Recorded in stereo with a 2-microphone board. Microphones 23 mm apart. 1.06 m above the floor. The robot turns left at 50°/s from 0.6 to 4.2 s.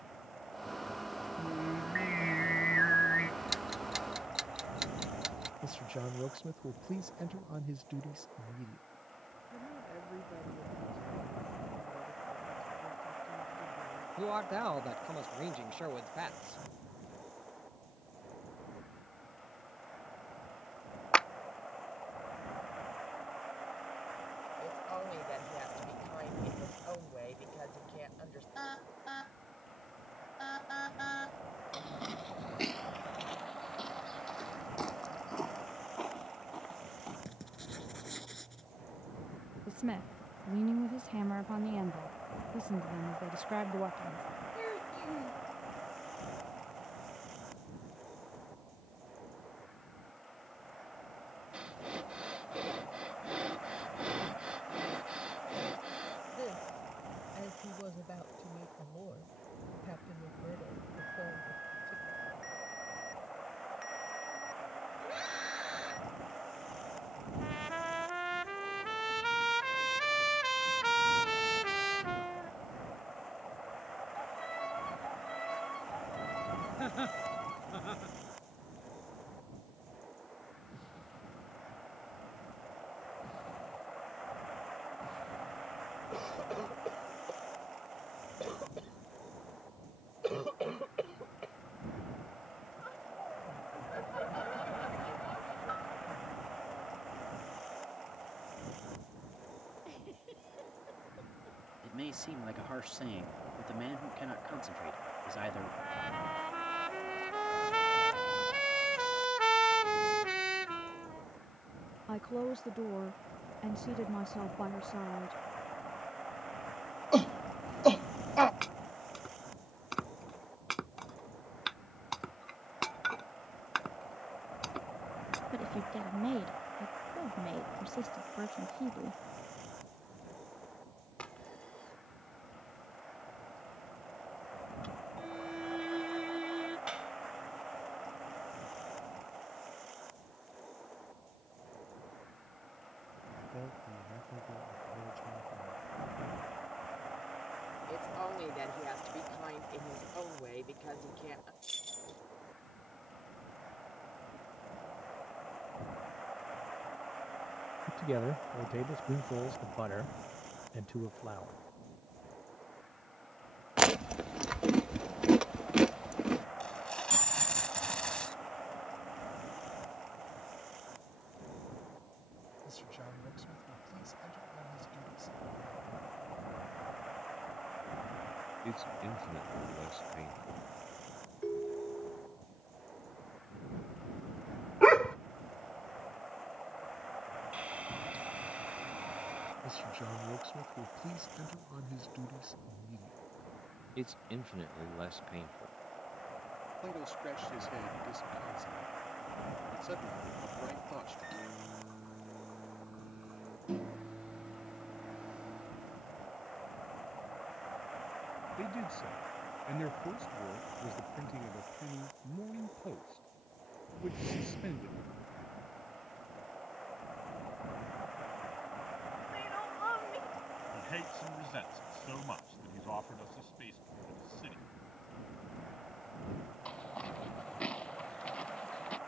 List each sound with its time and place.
1.4 s singing: 145° right; by 3.3 s 120° left
3.4 s ticking: 5° left (ahead or behind); by 5.5 s 30° right (ahead or behind)
5.6 s a man speaking: 40° right (ahead or behind)
9.5 s a woman speaking: 30° left (ahead or behind)
14.2 s a man speaking: 55° right (ahead or behind)
21.1 s a clap: 45° left (ahead or behind)
24.6 s a woman speaking: 70° left (ahead or behind)
28.6 s a car horn: 30° left (ahead or behind)
31.7 s footsteps: 15° right (ahead or behind); by 37.1 s 25° left (ahead or behind)
37.2 s writing: 15° left (ahead or behind)
39.7 s a woman speaking: 60° right (ahead or behind)
44.5 s a child speaking: 75° left (ahead or behind)
51.5 s breathing: 50° right (ahead or behind)
56.3 s a woman speaking: 80° left
61.0 s a flute: 65° right (ahead or behind)
62.4 s a ringtone: 20° right (ahead or behind)
65.0 s a scream: 35° right (ahead or behind)
67.4 s a trumpet: 10° right (ahead or behind)
74.2 s a violin: 40° left (ahead or behind)
76.8 s laughter: 50° left (ahead or behind)
80.7 s an explosion: 10° left (ahead or behind)
86.1 s a cough: 15° right (ahead or behind)
92.8 s laughter: 65° left (ahead or behind)
95.7 s a bell: 25° left (ahead or behind)
99.8 s a giggle: 10° right (ahead or behind)
101.8 s a man speaking: 35° right (ahead or behind)
105.8 s a trumpet: 40° right (ahead or behind)
112.1 s a woman speaking: 25° left (ahead or behind)
117.1 s a shout: 15° left (ahead or behind)
118.6 s chopping: 5° left (ahead or behind)
125.5 s a woman speaking: 25° right (ahead or behind)
131.2 s a crack: 65° left (ahead or behind)
135.2 s a violin: 40° right (ahead or behind)
136.9 s a clap: 45° right (ahead or behind)
143.3 s a man speaking: centre (ahead or behind)
147.9 s a woman speaking: 50° left (ahead or behind)
151.6 s keys jangling: 25° left (ahead or behind)
157.9 s a man speaking: 35° left (ahead or behind)
163.8 s chewing: 40° right (ahead or behind)
166.6 s a dropped coin: 50° left (ahead or behind)
172.7 s a man speaking: 10° left (ahead or behind)
178.6 s a man speaking: 25° right (ahead or behind)
181.4 s a ringtone: 80° left
184.8 s a dog barking: 50° left (ahead or behind)
187.5 s sawing: 85° right
189.6 s a man speaking: 55° right (ahead or behind)
194.0 s a man speaking: 45° right (ahead or behind)
196.8 s a man speaking: 15° right (ahead or behind)
201.2 s a microwave: 20° right (ahead or behind)
203.7 s a microwave: 65° right (ahead or behind)
208.6 s a man speaking: 45° left (ahead or behind)
213.9 s a whoosh: centre (ahead or behind)
219.3 s crying: 80° left
220.7 s a man speaking: 55° left (ahead or behind)
226.7 s footsteps: 65° left (ahead or behind); by 229.0 s 70° left (ahead or behind)